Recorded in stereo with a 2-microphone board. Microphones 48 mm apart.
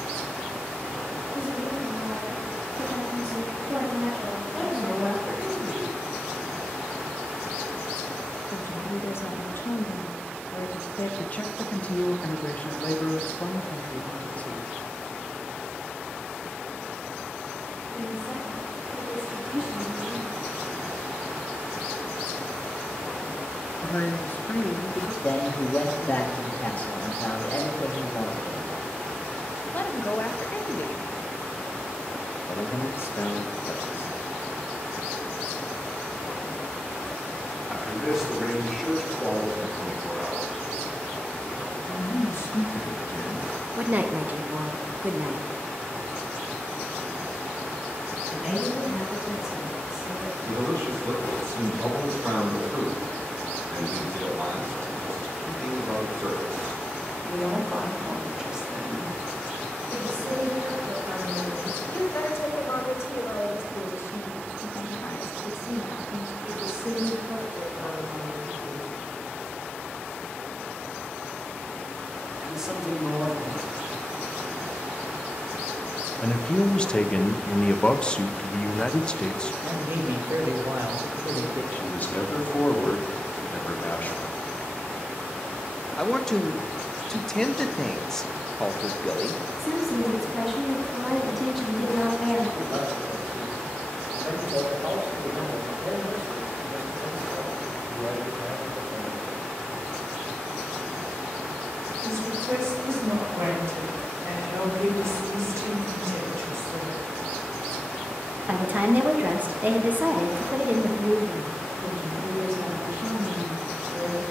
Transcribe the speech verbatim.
To check the continual immigration of laborers from the country onto the sea. Then he went back to the castle and found everything wonderful. Let him go after Andy. Let him spell first. After this, the rain is sure to fall within twenty-four hours. Good night, my dear boy. Good night. The delicious liquid soon bubbles around the fruit and leaves it at last, keeping above the surface. We all got home just then. The city of the farmers, you better take a bottle of tea while I was here this evening. To be honest, it seemed happy to the city of the farmers. Something more. An appeal was taken in the above suit to the United States. That may be fairly wild. She was never forward, never bashful. I want to to tend to things, faltered Billy. Susan was expression of polite attention given our man. His request was not granted, and nobody was seized too contemptuously. By the time they were dressed, they had decided to put it in the blue room, which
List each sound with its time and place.
1.3 s a woman speaking: 40° right (ahead or behind), 3 m; by 5.5 s 35° right (ahead or behind), 2.5 m
4.5 s a woman speaking: 25° right (ahead or behind), 2.5 m
8.5 s a woman speaking: 65° left (ahead or behind), 0.7 m
11.2 s a man speaking: 30° left (ahead or behind), 0.8 m
17.9 s a woman speaking: 45° right (ahead or behind), 3 m
23.8 s a woman speaking: 40° left (ahead or behind), 0.9 m
25.2 s a man speaking: 30° left (ahead or behind), 1.0 m
29.7 s a woman speaking: 40° left (ahead or behind), 0.6 m
32.5 s a man speaking: 50° left (ahead or behind), 0.7 m
37.7 s a man speaking: 10° right (ahead or behind), 2.5 m
41.9 s a man speaking: 70° left (ahead or behind), 1.5 m
43.8 s a woman speaking: 40° right (ahead or behind), 0.7 m
48.3 s a woman speaking: 15° right (ahead or behind), 3 m
50.4 s a man speaking: 75° right (ahead or behind), 3.5 m
57.2 s a woman speaking: 15° right (ahead or behind), 2 m
59.9 s a woman speaking: 80° right, 2.5 m
61.9 s a woman speaking: 65° left (ahead or behind), 1.6 m
63.7 s a woman speaking: 70° left (ahead or behind), 1.4 m
66.4 s a woman speaking: 25° right (ahead or behind), 3 m
72.4 s a man speaking: 10° right (ahead or behind), 1.5 m
76.2 s a man speaking: 20° left (ahead or behind), 0.6 m
79.6 s a man speaking: 55° right (ahead or behind), 1.2 m
81.7 s a man speaking: 40° left (ahead or behind), 1.1 m
86.0 s a man speaking: 10° left (ahead or behind), 0.6 m
89.6 s a woman speaking: centre (ahead or behind), 1.8 m
92.5 s a man speaking: 50° right (ahead or behind), 2 m
97.9 s a man speaking: 30° right (ahead or behind), 4 m
102.0 s a woman speaking: 75° right (ahead or behind), 3 m
108.5 s a woman speaking: 40° right (ahead or behind), 0.9 m
111.8 s a woman speaking: 55° right (ahead or behind), 1.9 m